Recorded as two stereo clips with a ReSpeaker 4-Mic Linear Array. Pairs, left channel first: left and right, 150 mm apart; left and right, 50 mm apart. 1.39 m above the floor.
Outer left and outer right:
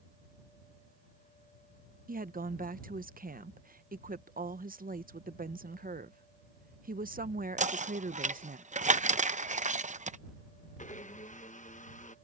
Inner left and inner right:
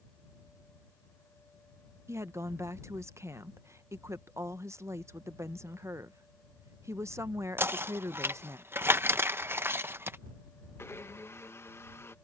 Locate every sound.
2.1 s a woman speaking: 70° right (ahead or behind)
7.6 s knocking: 55° right (ahead or behind)
10.8 s a blender: 55° left (ahead or behind)